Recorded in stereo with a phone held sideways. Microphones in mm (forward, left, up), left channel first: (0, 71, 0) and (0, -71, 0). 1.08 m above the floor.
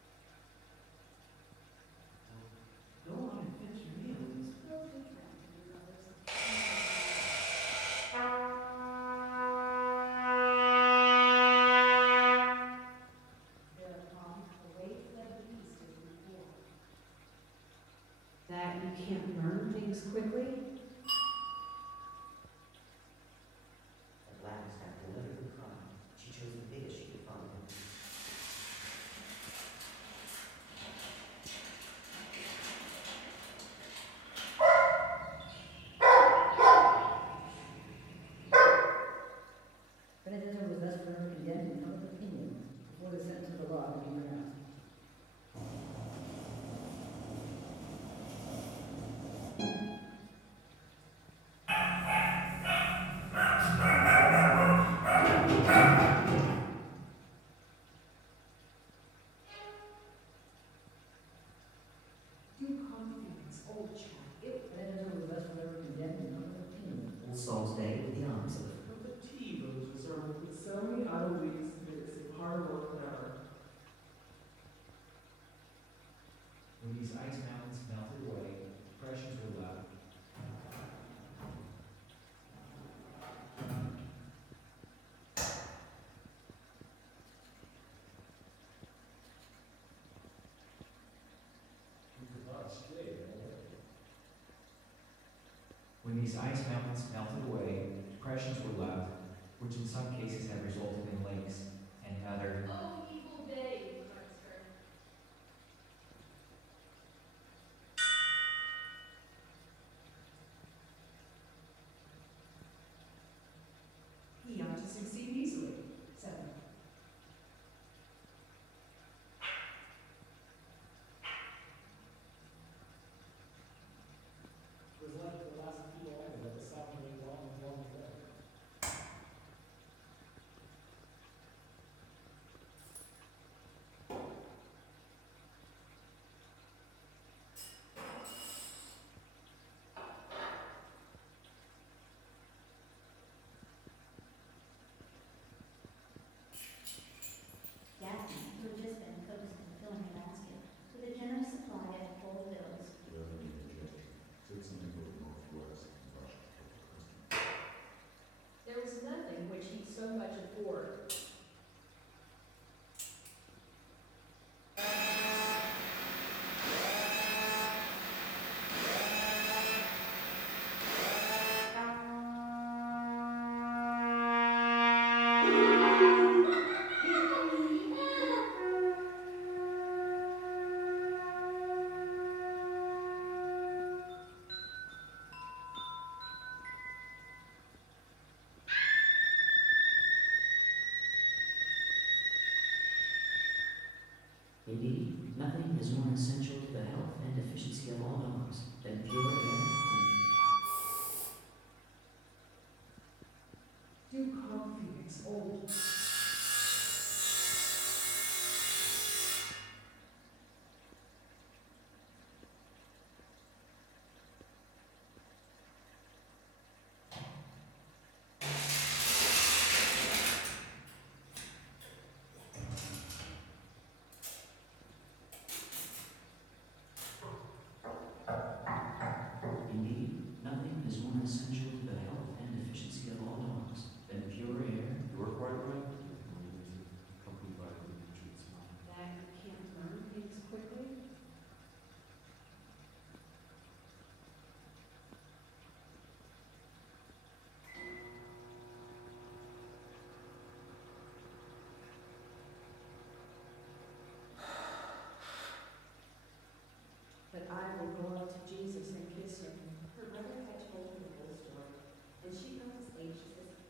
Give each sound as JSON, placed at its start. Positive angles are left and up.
{"t": 2.2, "sound": "a man speaking", "side_deg": 65, "distance_m": 1.4}
{"t": 4.6, "sound": "a woman speaking", "side_deg": 15, "distance_m": 0.5}
{"t": 6.3, "sound": "a camera shutter", "side_deg": 5, "distance_m": 0.7}
{"t": 8.1, "sound": "a trumpet", "side_deg": 60, "distance_m": 1.2}
{"t": 13.7, "sound": "a woman speaking", "side_deg": 75, "distance_m": 1.3}
{"t": 18.5, "sound": "a woman speaking", "side_deg": -25, "distance_m": 0.8}
{"t": 21.0, "sound": "a bell", "side_deg": 35, "distance_m": 0.9}
{"t": 24.3, "sound": "a man speaking", "side_deg": -10, "distance_m": 1.8}
{"t": 27.7, "sound": "dishes clattering", "side_deg": 40, "distance_m": 1.9}
{"t": 34.6, "sound": "a dog barking", "side_deg": -35, "distance_m": 0.9}
{"t": 40.2, "sound": "a man speaking", "side_deg": -70, "distance_m": 0.7}
{"t": 45.5, "sound": "boiling", "side_deg": 25, "distance_m": 0.8}
{"t": 49.6, "sound": "a guitar", "side_deg": 50, "distance_m": 1.1}
{"t": 51.7, "sound": "a dog barking", "side_deg": 0, "distance_m": 1.1}
{"t": 55.2, "sound": "a rattle", "side_deg": 55, "distance_m": 1.0}
{"t": 59.4, "sound": "a violin", "side_deg": 85, "distance_m": 1.3}
{"t": 62.6, "sound": "a woman speaking", "side_deg": 45, "distance_m": 1.0}
{"t": 64.7, "sound": "a man speaking", "side_deg": 45, "distance_m": 1.3}
{"t": 67.2, "sound": "a man speaking", "side_deg": -15, "distance_m": 1.5}
{"t": 68.9, "sound": "a woman speaking", "side_deg": -35, "distance_m": 0.8}
{"t": 70.4, "sound": "a woman speaking", "side_deg": 65, "distance_m": 0.5}
{"t": 76.8, "sound": "a man speaking", "side_deg": 60, "distance_m": 1.5}
{"t": 80.3, "sound": "a drawer", "side_deg": 20, "distance_m": 1.7}
{"t": 85.4, "sound": "a clap", "side_deg": 80, "distance_m": 0.9}
{"t": 92.2, "sound": "a man speaking", "side_deg": -55, "distance_m": 0.8}
{"t": 96.0, "sound": "a man speaking", "side_deg": 35, "distance_m": 2.0}
{"t": 102.7, "sound": "a woman speaking", "side_deg": 35, "distance_m": 1.8}
{"t": 108.0, "sound": "a chime", "side_deg": 0, "distance_m": 1.6}
{"t": 114.4, "sound": "a woman speaking", "side_deg": 40, "distance_m": 1.9}
{"t": 119.4, "sound": "a whoosh", "side_deg": 20, "distance_m": 1.7}
{"t": 125.0, "sound": "a man speaking", "side_deg": 45, "distance_m": 1.2}
{"t": 128.8, "sound": "a clap", "side_deg": -20, "distance_m": 0.6}
{"t": 132.8, "sound": "a dropped coin", "side_deg": -20, "distance_m": 0.9}
{"t": 134.1, "sound": "a splash", "side_deg": 60, "distance_m": 1.2}
{"t": 137.6, "sound": "a clunk", "side_deg": 60, "distance_m": 1.5}
{"t": 140.0, "sound": "dishes clattering", "side_deg": -30, "distance_m": 1.2}
{"t": 146.5, "sound": "keys jangling", "side_deg": 70, "distance_m": 1.1}
{"t": 148.0, "sound": "a woman speaking", "side_deg": 20, "distance_m": 0.8}
{"t": 153.1, "sound": "a man speaking", "side_deg": 45, "distance_m": 0.7}
{"t": 157.3, "sound": "a clap", "side_deg": -75, "distance_m": 0.7}
{"t": 158.7, "sound": "a woman speaking", "side_deg": 45, "distance_m": 1.6}
{"t": 161.1, "sound": "a crack", "side_deg": 5, "distance_m": 1.8}
{"t": 164.8, "sound": "a phone buzzing", "side_deg": -80, "distance_m": 0.7}
{"t": 171.7, "sound": "a trumpet", "side_deg": 70, "distance_m": 0.7}
{"t": 175.4, "sound": "laughter", "side_deg": -60, "distance_m": 0.7}
{"t": 178.5, "sound": "a flute", "side_deg": -20, "distance_m": 0.5}
{"t": 184.1, "sound": "a chime", "side_deg": 15, "distance_m": 0.8}
{"t": 188.7, "sound": "a scream", "side_deg": 45, "distance_m": 1.6}
{"t": 194.7, "sound": "a man speaking", "side_deg": -25, "distance_m": 0.8}
{"t": 199.1, "sound": "a flute", "side_deg": 35, "distance_m": 1.0}
{"t": 200.6, "sound": "a hiss", "side_deg": 30, "distance_m": 1.2}
{"t": 204.1, "sound": "a woman speaking", "side_deg": 55, "distance_m": 1.3}
{"t": 205.7, "sound": "sawing", "side_deg": -35, "distance_m": 0.6}
{"t": 217.1, "sound": "a microwave", "side_deg": 20, "distance_m": 0.9}
{"t": 218.4, "sound": "dishes clattering", "side_deg": 50, "distance_m": 0.7}
{"t": 220.4, "sound": "scissors", "side_deg": 50, "distance_m": 1.0}
{"t": 222.5, "sound": "a drawer", "side_deg": -25, "distance_m": 0.8}
{"t": 224.1, "sound": "tape being pulled", "side_deg": 75, "distance_m": 0.9}
{"t": 227.2, "sound": "knocking", "side_deg": 35, "distance_m": 1.6}
{"t": 229.7, "sound": "a man speaking", "side_deg": -5, "distance_m": 1.5}
{"t": 235.1, "sound": "a man speaking", "side_deg": -15, "distance_m": 0.6}
{"t": 238.9, "sound": "a woman speaking", "side_deg": 45, "distance_m": 1.0}
{"t": 247.6, "sound": "a microwave", "side_deg": 10, "distance_m": 1.9}
{"t": 254.4, "sound": "breathing", "side_deg": -5, "distance_m": 0.6}
{"t": 257.3, "sound": "a woman speaking", "side_deg": -20, "distance_m": 0.6}
{"t": 260.0, "sound": "a woman speaking", "side_deg": -20, "distance_m": 0.7}